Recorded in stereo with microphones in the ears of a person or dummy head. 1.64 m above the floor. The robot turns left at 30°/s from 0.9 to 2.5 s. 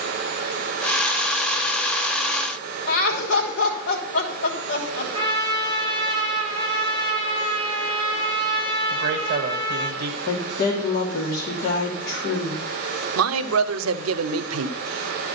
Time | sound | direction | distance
2.9 | laughter | 80° left | 3 m
5.1 | a trumpet | 20° left (ahead or behind) | 3.5 m
8.9 | a man speaking | 55° right (ahead or behind) | 0.8 m
10.3 | a woman speaking | 55° left (ahead or behind) | 2.0 m
13.2 | a man speaking | 85° right | 0.7 m